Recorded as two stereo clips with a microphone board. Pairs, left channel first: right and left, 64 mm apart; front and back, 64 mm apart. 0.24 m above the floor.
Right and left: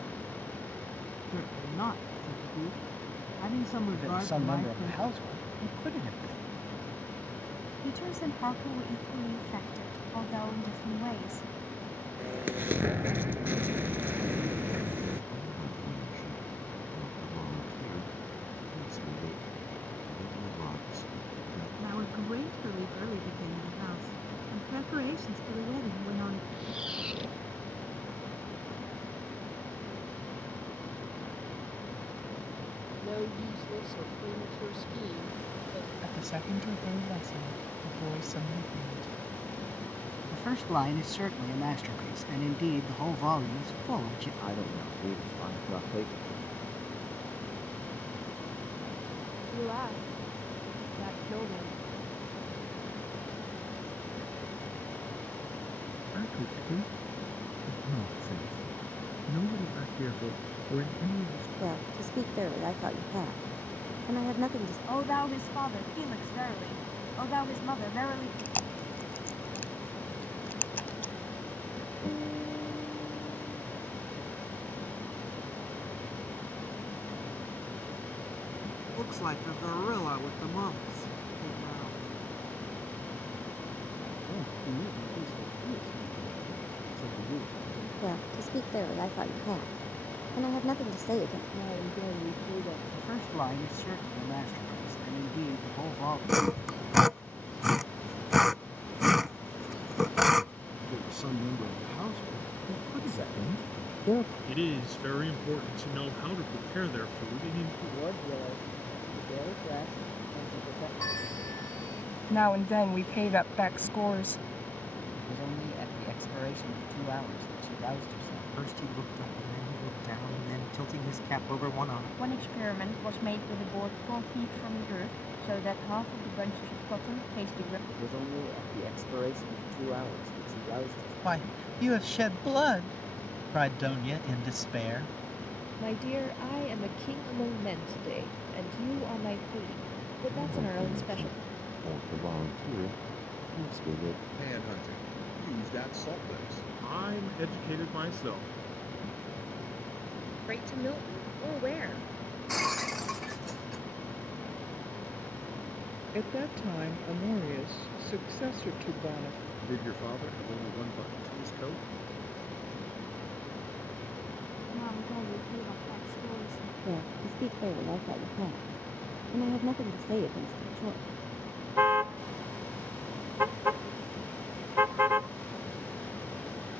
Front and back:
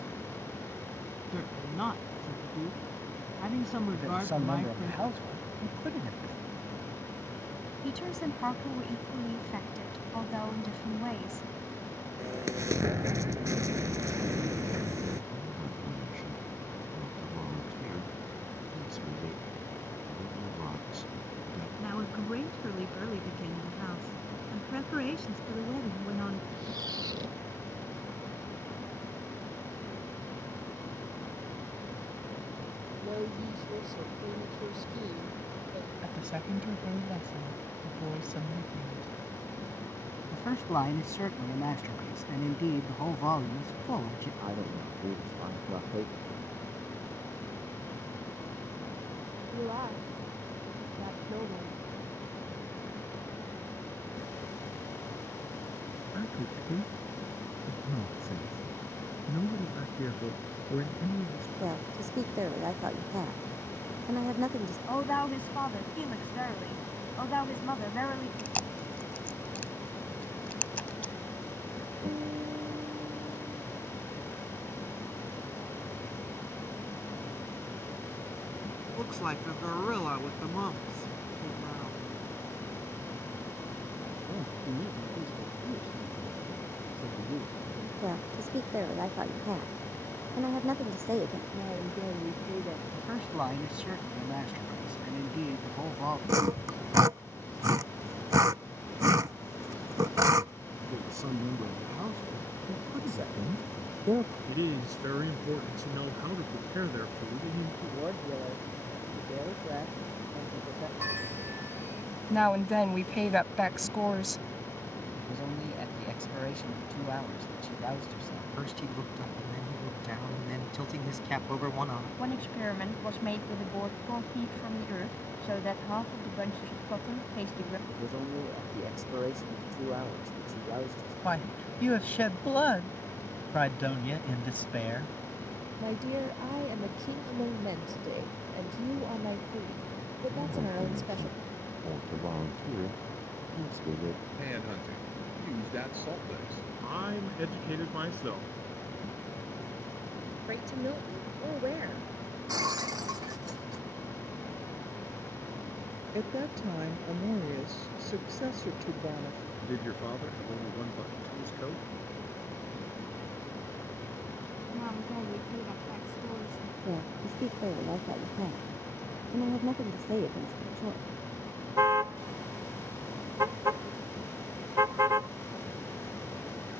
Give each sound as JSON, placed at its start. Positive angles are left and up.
{"t": 1.3, "sound": "a woman speaking", "azimuth_deg": -90}
{"t": 3.9, "sound": "a man speaking", "azimuth_deg": 150}
{"t": 7.8, "sound": "a woman speaking", "azimuth_deg": -80}
{"t": 12.2, "sound": "an explosion", "azimuth_deg": 145}
{"t": 15.3, "sound": "a man speaking", "azimuth_deg": -100}
{"t": 21.8, "sound": "a woman speaking", "azimuth_deg": 80}
{"t": 26.5, "sound": "a squeak", "azimuth_deg": 165}
{"t": 33.0, "sound": "a woman speaking", "azimuth_deg": -170}
{"t": 36.0, "sound": "a woman speaking", "azimuth_deg": 160}
{"t": 40.3, "sound": "a man speaking", "azimuth_deg": -5}
{"t": 44.4, "sound": "a man speaking", "azimuth_deg": -160}
{"t": 49.5, "sound": "a woman speaking", "azimuth_deg": 170}
{"t": 56.1, "sound": "a man speaking", "azimuth_deg": -40}
{"t": 61.6, "sound": "a woman speaking", "azimuth_deg": 140}
{"t": 64.9, "sound": "a woman speaking", "azimuth_deg": -50}
{"t": 68.4, "sound": "chewing", "azimuth_deg": -50}
{"t": 72.0, "sound": "a guitar", "azimuth_deg": -165}
{"t": 79.0, "sound": "a woman speaking", "azimuth_deg": -80}
{"t": 84.3, "sound": "a man speaking", "azimuth_deg": -115}
{"t": 88.0, "sound": "a woman speaking", "azimuth_deg": -130}
{"t": 91.5, "sound": "a woman speaking", "azimuth_deg": -105}
{"t": 92.9, "sound": "a man speaking", "azimuth_deg": -115}
{"t": 96.3, "sound": "sawing", "azimuth_deg": 175}
{"t": 100.8, "sound": "a man speaking", "azimuth_deg": 170}
{"t": 103.1, "sound": "a man speaking", "azimuth_deg": -135}
{"t": 104.5, "sound": "a man speaking", "azimuth_deg": -175}
{"t": 107.8, "sound": "a man speaking", "azimuth_deg": -120}
{"t": 111.0, "sound": "a bell", "azimuth_deg": -125}
{"t": 112.3, "sound": "a woman speaking", "azimuth_deg": -90}
{"t": 115.2, "sound": "a man speaking", "azimuth_deg": -60}
{"t": 118.6, "sound": "a man speaking", "azimuth_deg": -85}
{"t": 122.2, "sound": "a woman speaking", "azimuth_deg": -50}
{"t": 127.9, "sound": "a man speaking", "azimuth_deg": 145}
{"t": 131.2, "sound": "a man speaking", "azimuth_deg": 10}
{"t": 135.8, "sound": "a woman speaking", "azimuth_deg": -160}
{"t": 140.3, "sound": "a man speaking", "azimuth_deg": 135}
{"t": 144.4, "sound": "a man speaking", "azimuth_deg": -120}
{"t": 146.8, "sound": "a man speaking", "azimuth_deg": 130}
{"t": 150.5, "sound": "a woman speaking", "azimuth_deg": -165}
{"t": 152.5, "sound": "breaking glass", "azimuth_deg": 180}
{"t": 156.1, "sound": "a woman speaking", "azimuth_deg": 155}
{"t": 159.6, "sound": "a man speaking", "azimuth_deg": -55}
{"t": 164.7, "sound": "a woman speaking", "azimuth_deg": -105}
{"t": 166.8, "sound": "a woman speaking", "azimuth_deg": 140}
{"t": 171.8, "sound": "a car horn", "azimuth_deg": 145}